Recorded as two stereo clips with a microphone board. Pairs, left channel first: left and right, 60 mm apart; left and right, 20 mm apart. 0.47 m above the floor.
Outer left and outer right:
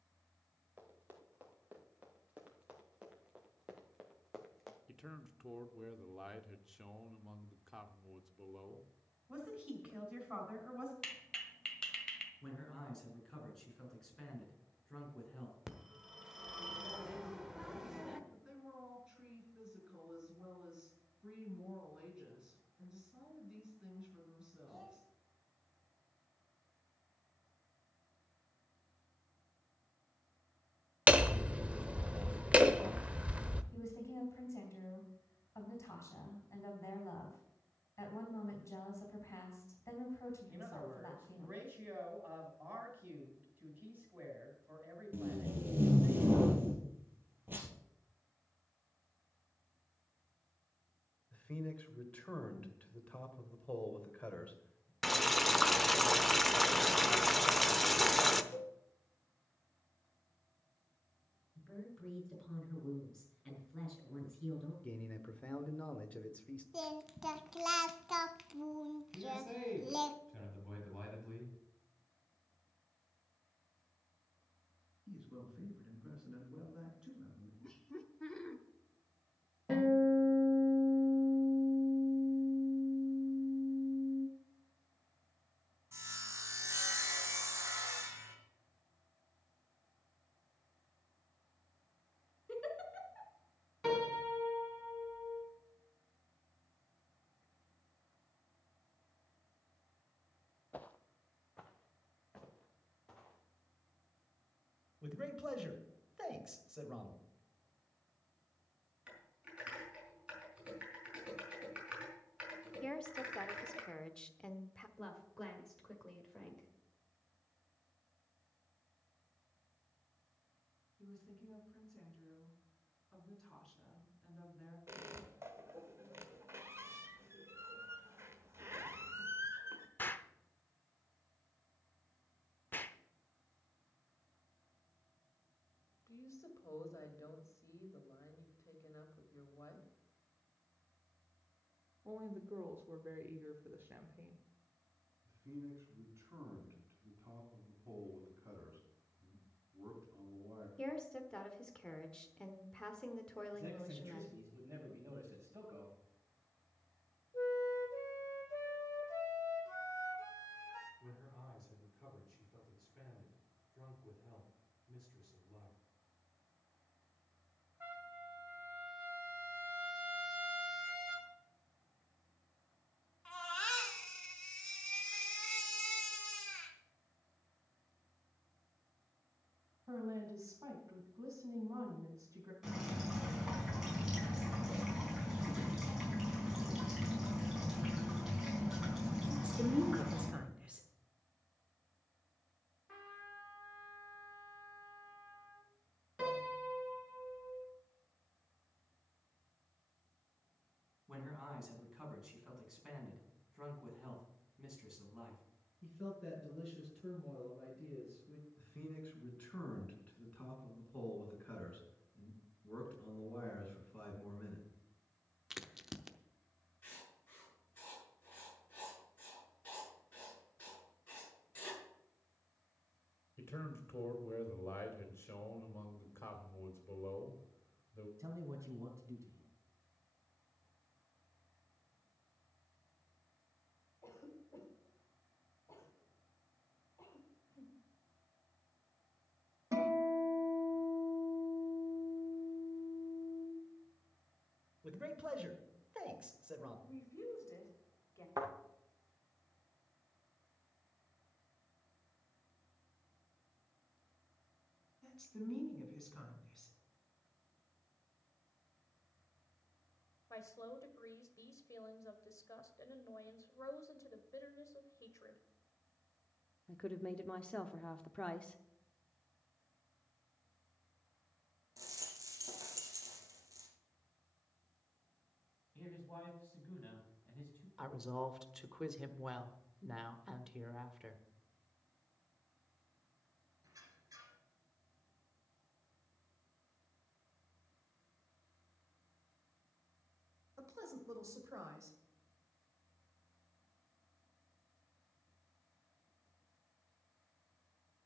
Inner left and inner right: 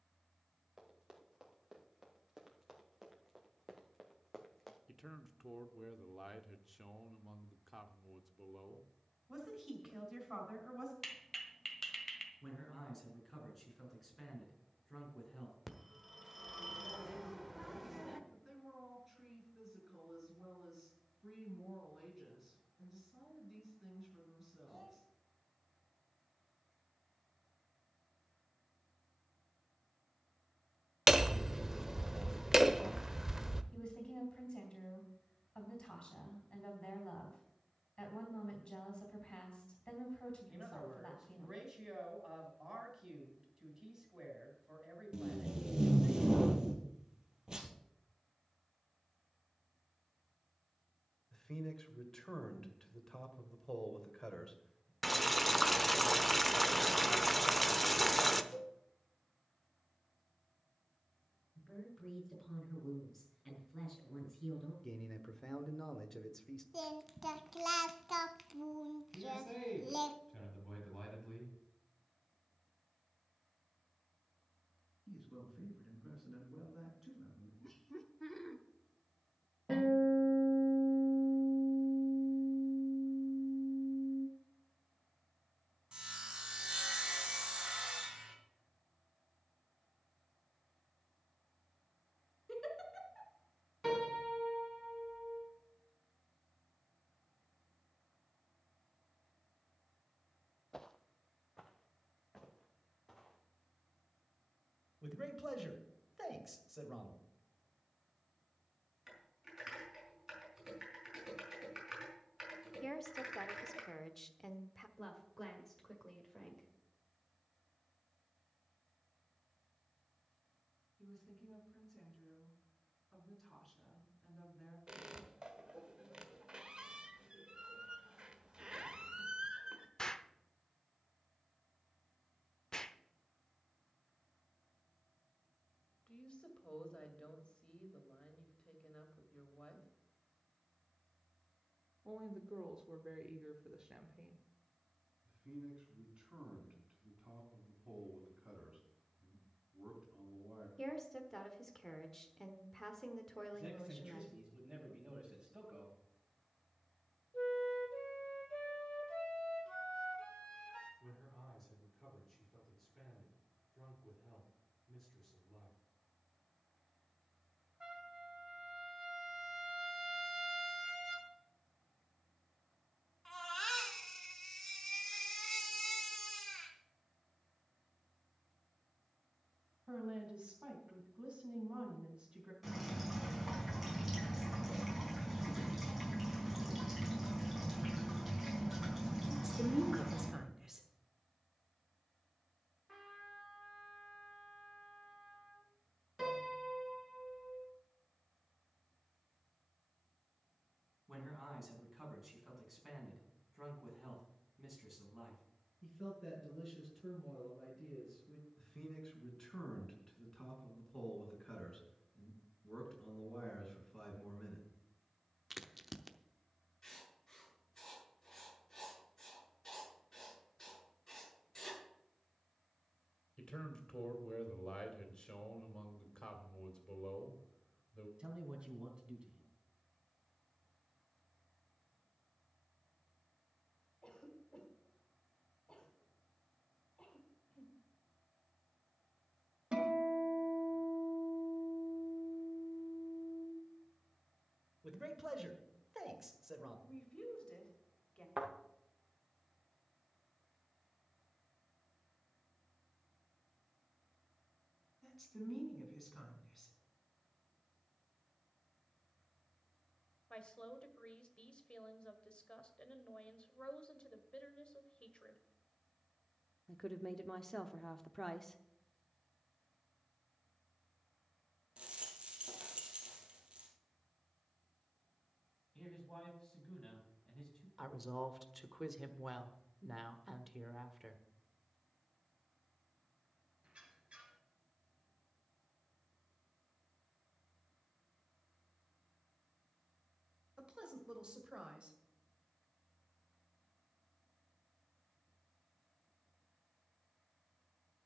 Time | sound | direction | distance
0.8 | running footsteps | 35° right (ahead or behind) | 3.5 m
4.9 | a man speaking | 5° right (ahead or behind) | 0.9 m
9.3 | a woman speaking | 20° right (ahead or behind) | 3.5 m
11.0 | a clap | 10° left (ahead or behind) | 1.6 m
12.4 | a man speaking | 10° left (ahead or behind) | 5 m
15.7 | a phone ringing | 10° right (ahead or behind) | 1.2 m
18.3 | a woman speaking | 10° right (ahead or behind) | 6.5 m
24.7 | a child speaking | centre (ahead or behind) | 2 m
31.1 | hammering | 20° right (ahead or behind) | 0.7 m
33.7 | a woman speaking | 55° left (ahead or behind) | 3.5 m
40.5 | a man speaking | 35° right (ahead or behind) | 3.5 m
45.1 | tape being pulled | 35° right (ahead or behind) | 2 m
51.3 | a man speaking | 20° left (ahead or behind) | 1.9 m
55.0 | boiling | centre (ahead or behind) | 0.8 m
58.5 | a cowbell | 35° left (ahead or behind) | 1.0 m
61.5 | a woman speaking | 10° left (ahead or behind) | 6 m
64.8 | a man speaking | 20° left (ahead or behind) | 1.2 m
66.7 | singing | 5° right (ahead or behind) | 0.8 m
69.1 | a man speaking | centre (ahead or behind) | 9 m
75.1 | a man speaking | 10° right (ahead or behind) | 5 m
77.6 | laughter | 10° left (ahead or behind) | 1.0 m
79.7 | a guitar | 5° left (ahead or behind) | 5 m
85.9 | sawing | 50° right (ahead or behind) | 3 m
92.5 | a giggle | 20° left (ahead or behind) | 1.8 m
93.8 | a piano | centre (ahead or behind) | 5 m
100.7 | footsteps | 30° left (ahead or behind) | 0.6 m
105.0 | a man speaking | 10° right (ahead or behind) | 2 m
109.1 | typing on a keyboard | 15° right (ahead or behind) | 4.5 m
112.8 | a woman speaking | 15° left (ahead or behind) | 1.0 m
115.0 | a woman speaking | 5° left (ahead or behind) | 1.6 m
121.0 | a woman speaking | 10° left (ahead or behind) | 5 m
124.9 | a squeak | 50° right (ahead or behind) | 1.1 m
130.0 | an explosion | 35° left (ahead or behind) | 0.6 m
136.1 | a woman speaking | 60° left (ahead or behind) | 2 m
142.1 | a woman speaking | 40° right (ahead or behind) | 1.0 m
145.2 | a man speaking | 45° right (ahead or behind) | 3.5 m
150.8 | a woman speaking | 15° left (ahead or behind) | 1.2 m
153.5 | a man speaking | 60° right (ahead or behind) | 3.5 m
157.3 | a flute | 60° left (ahead or behind) | 3 m
161.0 | a man speaking | 10° left (ahead or behind) | 8 m
167.8 | a trumpet | 30° right (ahead or behind) | 4 m
173.2 | a baby crying | 15° left (ahead or behind) | 2.5 m
179.9 | a woman speaking | 65° right (ahead or behind) | 3 m
182.6 | dripping | 5° right (ahead or behind) | 4.5 m
189.3 | a woman speaking | 20° right (ahead or behind) | 1.2 m
192.9 | a trumpet | 10° left (ahead or behind) | 6 m
196.2 | a piano | 20° right (ahead or behind) | 4 m
201.1 | a man speaking | 5° right (ahead or behind) | 5 m
205.8 | a man speaking | 10° left (ahead or behind) | 7.5 m
208.6 | a man speaking | 25° left (ahead or behind) | 5 m
215.5 | a crack | 5° right (ahead or behind) | 0.7 m
216.8 | writing | 25° left (ahead or behind) | 7.5 m
223.4 | a man speaking | 45° left (ahead or behind) | 2.5 m
228.2 | a man speaking | 60° right (ahead or behind) | 3 m
234.0 | a cough | 45° left (ahead or behind) | 2.5 m
239.7 | a guitar | 55° right (ahead or behind) | 4.5 m
244.8 | a man speaking | 20° right (ahead or behind) | 1.8 m
246.9 | a woman speaking | 55° left (ahead or behind) | 3 m
248.4 | a thud | 65° right (ahead or behind) | 3.5 m
255.0 | a woman speaking | 10° left (ahead or behind) | 4.5 m
260.3 | a woman speaking | 60° left (ahead or behind) | 1.6 m
266.7 | a woman speaking | 20° left (ahead or behind) | 0.7 m
271.8 | a rattle | 70° right (ahead or behind) | 2.5 m
275.8 | a man speaking | 30° left (ahead or behind) | 4 m
277.8 | a woman speaking | 10° right (ahead or behind) | 1.3 m
283.6 | a squeak | 75° right (ahead or behind) | 2.5 m
290.6 | a woman speaking | 60° right (ahead or behind) | 1.9 m